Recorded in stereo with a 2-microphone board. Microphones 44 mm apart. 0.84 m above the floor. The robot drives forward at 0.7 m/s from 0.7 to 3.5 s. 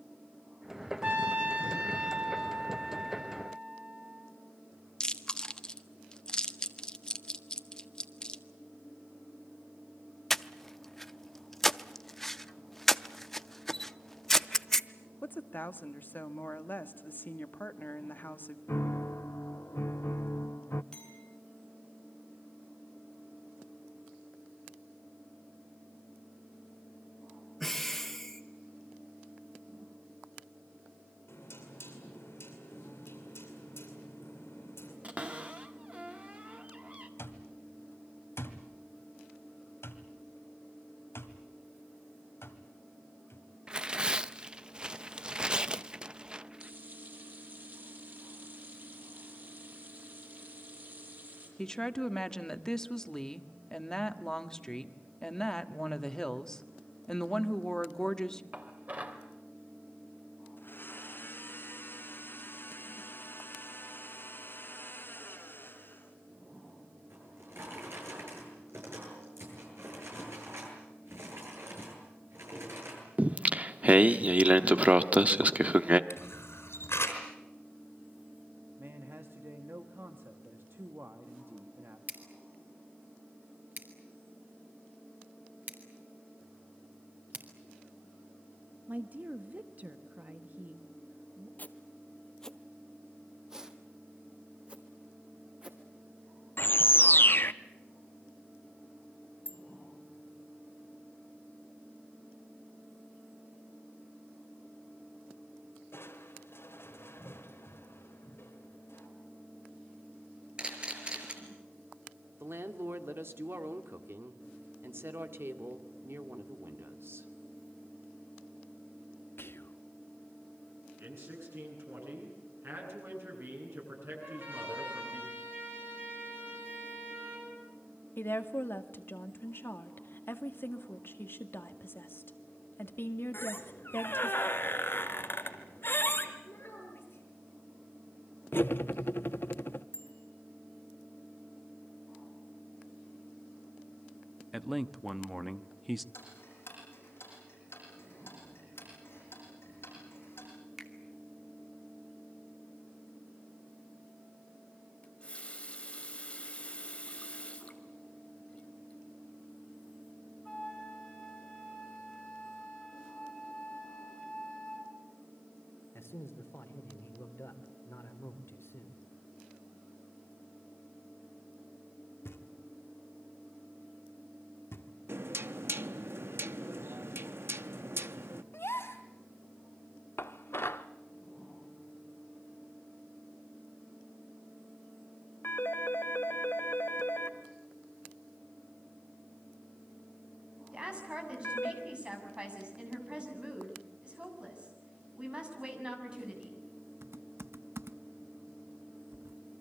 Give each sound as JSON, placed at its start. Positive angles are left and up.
{"t": 1.0, "sound": "a trumpet", "side_deg": -45, "distance_m": 1.3}
{"t": 5.0, "sound": "chewing", "side_deg": 20, "distance_m": 1.3}
{"t": 10.3, "sound": "breathing", "side_deg": 5, "distance_m": 0.6}
{"t": 13.7, "sound": "a camera shutter", "side_deg": 10, "distance_m": 0.7}
{"t": 15.2, "sound": "a woman speaking", "side_deg": 50, "distance_m": 1.2}
{"t": 18.7, "sound": "a piano", "side_deg": 75, "distance_m": 0.6}
{"t": 20.9, "sound": "a clink", "side_deg": 15, "distance_m": 8.0}
{"t": 27.6, "sound": "breathing", "side_deg": 5, "distance_m": 2.0}
{"t": 31.3, "sound": "knocking", "side_deg": 75, "distance_m": 8.0}
{"t": 35.0, "sound": "a cupboard door", "side_deg": -35, "distance_m": 2.0}
{"t": 37.2, "sound": "an alarm clock", "side_deg": 85, "distance_m": 2.0}
{"t": 43.7, "sound": "tearing paper", "side_deg": -20, "distance_m": 0.6}
{"t": 46.6, "sound": "frying", "side_deg": -55, "distance_m": 7.0}
{"t": 51.6, "sound": "a woman speaking", "side_deg": 15, "distance_m": 1.4}
{"t": 58.5, "sound": "dishes clattering", "side_deg": -40, "distance_m": 3.0}
{"t": 60.6, "sound": "a blender", "side_deg": 55, "distance_m": 3.5}
{"t": 67.1, "sound": "a drawer", "side_deg": -90, "distance_m": 9.5}
{"t": 73.2, "sound": "singing", "side_deg": -35, "distance_m": 0.9}
{"t": 76.1, "sound": "a camera shutter", "side_deg": 85, "distance_m": 4.5}
{"t": 78.8, "sound": "a man speaking", "side_deg": -65, "distance_m": 1.4}
{"t": 82.1, "sound": "scissors", "side_deg": -50, "distance_m": 3.5}
{"t": 88.9, "sound": "a woman speaking", "side_deg": -40, "distance_m": 1.1}
{"t": 91.6, "sound": "footsteps", "side_deg": 45, "distance_m": 1.1}
{"t": 96.6, "sound": "a bird", "side_deg": 60, "distance_m": 0.8}
{"t": 99.5, "sound": "a bicycle bell", "side_deg": 60, "distance_m": 2.5}
{"t": 105.9, "sound": "crushing", "side_deg": 75, "distance_m": 3.5}
{"t": 110.6, "sound": "a camera shutter", "side_deg": -25, "distance_m": 4.5}
{"t": 112.4, "sound": "a woman speaking", "side_deg": -70, "distance_m": 2.0}
{"t": 119.4, "sound": "whispering", "side_deg": 65, "distance_m": 1.0}
{"t": 121.0, "sound": "a man speaking", "side_deg": -70, "distance_m": 10.0}
{"t": 124.2, "sound": "a trumpet", "side_deg": -55, "distance_m": 8.0}
{"t": 128.2, "sound": "a woman speaking", "side_deg": 65, "distance_m": 2.0}
{"t": 133.3, "sound": "a squeak", "side_deg": 60, "distance_m": 2.5}
{"t": 136.4, "sound": "a child speaking", "side_deg": 60, "distance_m": 9.0}
{"t": 138.5, "sound": "cutlery clinking", "side_deg": 60, "distance_m": 0.7}
{"t": 139.9, "sound": "a bicycle bell", "side_deg": 75, "distance_m": 6.5}
{"t": 144.5, "sound": "a man speaking", "side_deg": -5, "distance_m": 1.0}
{"t": 146.1, "sound": "ticking", "side_deg": 65, "distance_m": 9.0}
{"t": 150.8, "sound": "a finger snap", "side_deg": -5, "distance_m": 2.5}
{"t": 155.0, "sound": "a running tap", "side_deg": 30, "distance_m": 2.5}
{"t": 160.4, "sound": "a flute", "side_deg": 15, "distance_m": 7.0}
{"t": 165.9, "sound": "a man speaking", "side_deg": 80, "distance_m": 2.5}
{"t": 172.2, "sound": "knocking", "side_deg": 75, "distance_m": 1.6}
{"t": 175.1, "sound": "knocking", "side_deg": -70, "distance_m": 0.9}
{"t": 178.5, "sound": "a gasp", "side_deg": 85, "distance_m": 3.0}
{"t": 180.2, "sound": "dishes clattering", "side_deg": 75, "distance_m": 1.0}
{"t": 185.4, "sound": "a phone ringing", "side_deg": 60, "distance_m": 2.0}
{"t": 190.7, "sound": "a woman speaking", "side_deg": -25, "distance_m": 6.5}
{"t": 197.0, "sound": "typing on a keyboard", "side_deg": -80, "distance_m": 0.6}